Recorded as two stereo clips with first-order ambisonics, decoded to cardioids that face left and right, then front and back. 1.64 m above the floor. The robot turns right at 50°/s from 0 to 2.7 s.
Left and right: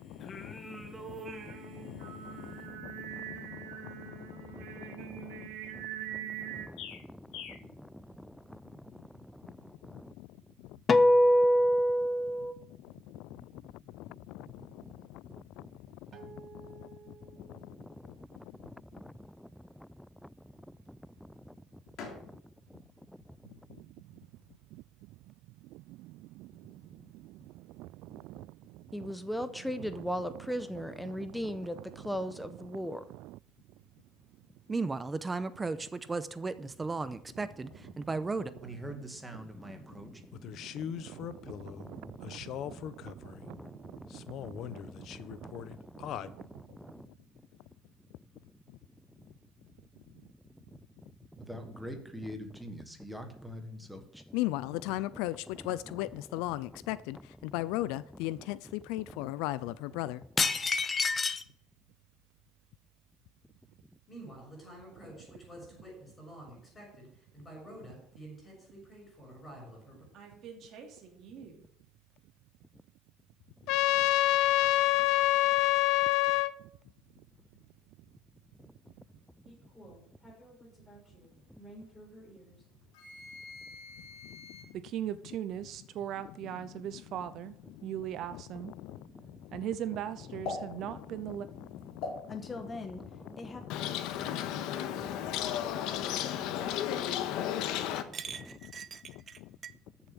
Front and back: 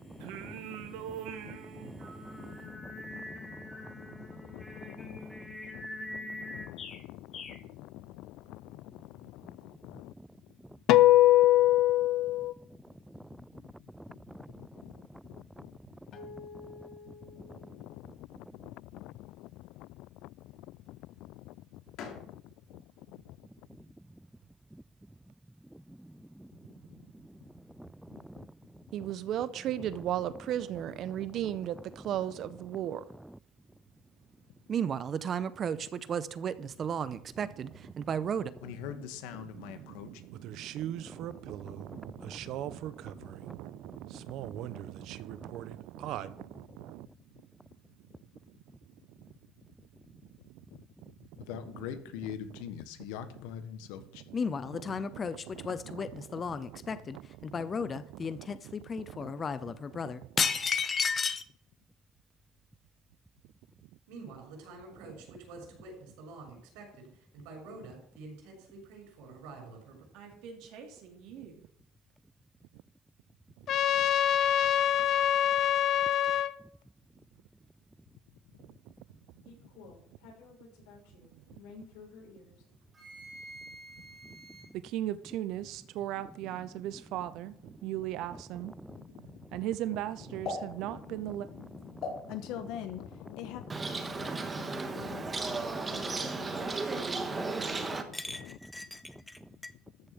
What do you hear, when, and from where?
0.2 s singing: 155° left, 1.6 m; by 6.7 s 80° right, 1.6 m
6.8 s a bird: 55° left, 1.8 m
10.9 s a guitar: 20° left, 0.5 m
16.1 s a guitar: 40° right, 2 m
22.0 s a door slam: 40° left, 3 m
28.9 s a woman speaking: straight behind, 0.6 m
34.7 s a woman speaking: 150° right, 0.6 m
38.6 s a man speaking: 10° right, 1.6 m
40.3 s a man speaking: 140° left, 0.8 m
51.4 s a man speaking: 5° right, 1.6 m
54.3 s a woman speaking: 70° left, 0.5 m
60.4 s dishes clattering: 35° left, 0.6 m
64.1 s a woman speaking: 165° left, 6.5 m
70.1 s a woman speaking: 140° right, 3 m
73.7 s a trumpet: 55° left, 0.6 m
79.5 s a woman speaking: 5° left, 6 m
82.9 s a flute: 100° left, 2.5 m
84.7 s a woman speaking: 140° right, 0.6 m
90.5 s a pop: 50° left, 5 m
92.3 s a woman speaking: 15° left, 1.0 m
93.7 s a bird: 105° left, 1.1 m
98.1 s a clink: 75° right, 0.5 m